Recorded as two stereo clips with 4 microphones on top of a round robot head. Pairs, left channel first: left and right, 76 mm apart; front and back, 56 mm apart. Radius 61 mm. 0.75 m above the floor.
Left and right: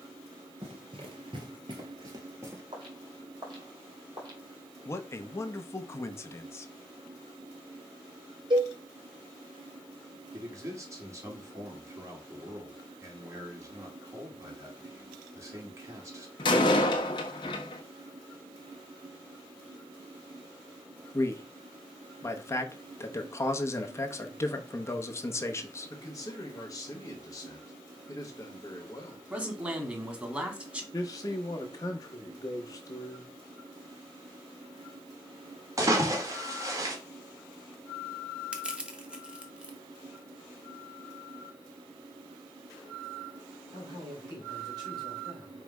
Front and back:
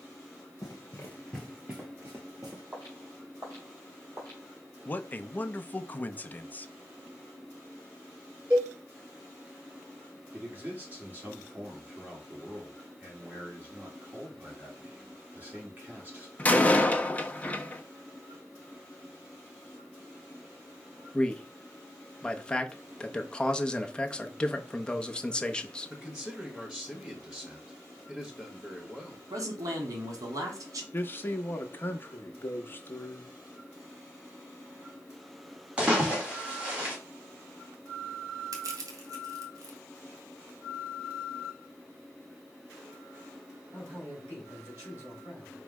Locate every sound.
0.6 s running footsteps: 55° right, 1.0 m; by 2.6 s 135° right, 1.1 m
2.7 s footsteps: 115° right, 2.5 m; by 4.4 s 130° right, 1.9 m
4.8 s a man speaking: 45° left, 0.6 m
8.5 s a cowbell: 115° right, 3 m
10.3 s a man speaking: 125° right, 1.7 m
16.4 s a door slam: 65° left, 0.7 m
21.1 s a man speaking: 65° left, 0.7 m
25.9 s a man speaking: 100° left, 1.2 m
29.3 s a man speaking: 160° right, 1.5 m
30.9 s a man speaking: 45° left, 1.0 m
35.8 s a splash: 120° right, 1.5 m
38.5 s crushing: 165° right, 1.0 m
43.7 s a man speaking: 125° right, 3 m